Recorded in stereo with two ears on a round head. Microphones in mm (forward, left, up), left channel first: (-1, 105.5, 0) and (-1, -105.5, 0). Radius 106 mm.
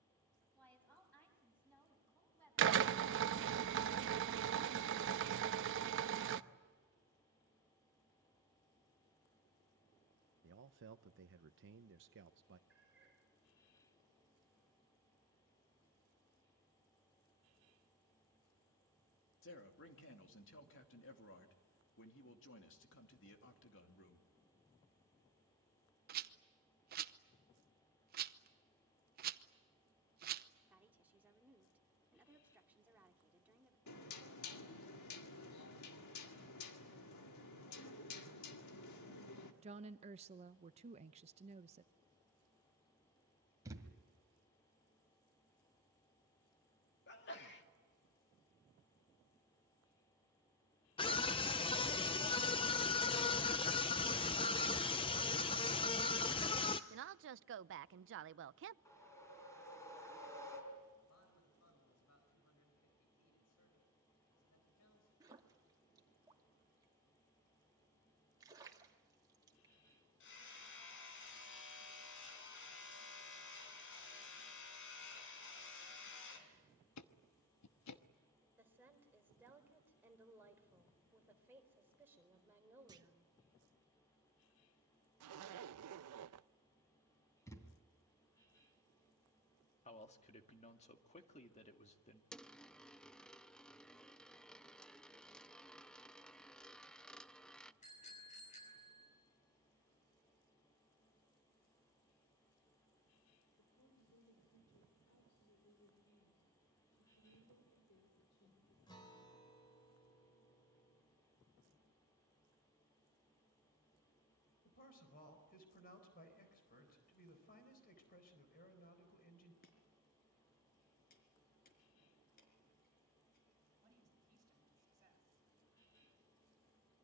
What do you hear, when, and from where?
0.6 s a woman speaking: 10° left (ahead or behind), 7.5 m
2.6 s a drill: 55° right (ahead or behind), 0.8 m
10.4 s a man speaking: 50° right (ahead or behind), 0.8 m
12.7 s a cat meowing: 5° right (ahead or behind), 7 m
19.4 s a man speaking: 55° left (ahead or behind), 2.5 m
26.1 s a rattle: 40° right (ahead or behind), 0.9 m
30.7 s a woman speaking: 5° right (ahead or behind), 2.5 m
33.9 s knocking: 90° left, 2 m
39.6 s a woman speaking: 25° right (ahead or behind), 0.7 m
43.6 s a thud: 15° right (ahead or behind), 2.0 m
47.1 s a sneeze: 50° left (ahead or behind), 2.5 m
51.0 s a scream: 20° left (ahead or behind), 0.5 m
56.9 s a woman speaking: 55° right (ahead or behind), 0.5 m
58.9 s a whoosh: 10° left (ahead or behind), 5 m
61.0 s a man speaking: 70° left (ahead or behind), 4.5 m
65.2 s a splash: 15° right (ahead or behind), 2 m
70.2 s hammering: 55° left (ahead or behind), 4 m
77.0 s ticking: 80° left, 1.2 m
78.6 s a woman speaking: 10° right (ahead or behind), 4 m
82.9 s a clunk: 15° right (ahead or behind), 1.1 m
85.2 s a zipper: 70° right (ahead or behind), 0.6 m
87.5 s a thud: 15° left (ahead or behind), 2.5 m
89.8 s a man speaking: 30° left (ahead or behind), 1.8 m
92.3 s a dropped coin: 5° left (ahead or behind), 0.5 m
97.8 s a bicycle bell: 30° left (ahead or behind), 6 m
103.6 s a woman speaking: 60° left (ahead or behind), 4 m
108.9 s a guitar: 20° left (ahead or behind), 4.5 m
114.7 s a man speaking: 40° left (ahead or behind), 4.5 m
119.6 s chopping: 40° left (ahead or behind), 3.5 m
123.8 s a woman speaking: 15° right (ahead or behind), 8.5 m